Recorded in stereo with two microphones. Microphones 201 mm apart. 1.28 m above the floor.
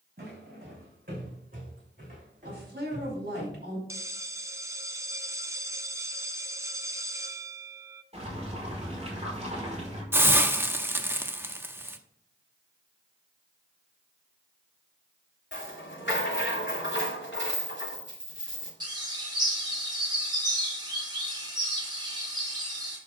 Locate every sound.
0.2 s footsteps: 50° right (ahead or behind), 6 m; by 3.5 s 35° right (ahead or behind), 5 m
2.5 s a woman speaking: 55° right (ahead or behind), 5 m
3.9 s a bell: 15° right (ahead or behind), 0.7 m
8.1 s boiling: 30° right (ahead or behind), 5.5 m
10.1 s a hiss: 10° right (ahead or behind), 0.8 m
15.5 s a rattle: 65° left (ahead or behind), 3.5 m
18.8 s a bird: 20° right (ahead or behind), 3 m